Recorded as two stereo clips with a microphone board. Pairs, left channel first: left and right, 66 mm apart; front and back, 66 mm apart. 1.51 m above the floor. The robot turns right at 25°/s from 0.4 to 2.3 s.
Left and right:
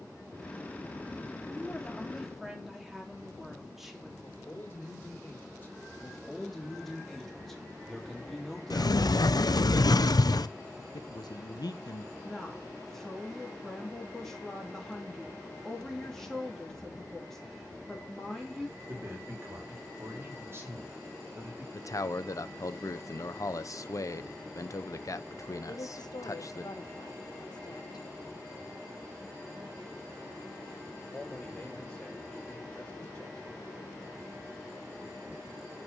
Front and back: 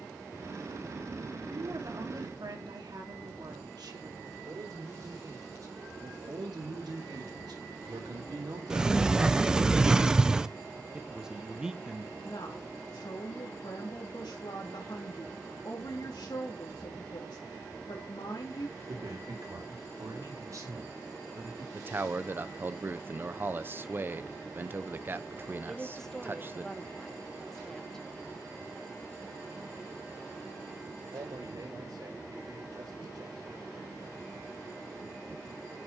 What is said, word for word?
You are the only friend I have in the world, she whispered. Old moving angels. With old moving angels, there can be no doubt. It was a unique and... Now, throw your bramble bush rod behind you, over your shoulder, said the voice. But mind you... It might be carved or anything similar. The tower that upheld Ruth and Norhalis swayed, bent over the gap between us, touched the... butterfly,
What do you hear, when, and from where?
1.5 s a woman speaking: 165° left, 3.5 m; by 4.1 s 175° right, 3.5 m
4.2 s a man speaking: 155° left, 4 m
6.0 s a man speaking: 175° left, 3 m
8.7 s a sliding door: 105° left, 0.7 m
10.9 s a man speaking: 100° left, 1.2 m
12.2 s a woman speaking: 5° left, 3 m
18.8 s a man speaking: 145° right, 4 m
21.7 s a man speaking: 125° left, 0.9 m
25.7 s a woman speaking: 85° left, 1.3 m
31.1 s a man speaking: 165° left, 6 m